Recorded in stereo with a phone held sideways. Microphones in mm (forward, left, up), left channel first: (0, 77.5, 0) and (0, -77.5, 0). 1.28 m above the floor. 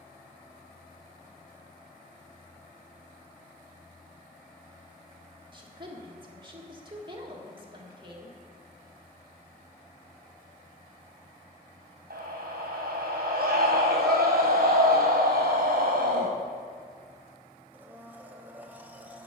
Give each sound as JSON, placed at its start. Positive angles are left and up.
{"t": 5.5, "sound": "a woman speaking", "side_deg": -30, "distance_m": 1.6}
{"t": 12.1, "sound": "a scream", "side_deg": -75, "distance_m": 0.9}
{"t": 17.7, "sound": "a blender", "side_deg": -10, "distance_m": 0.6}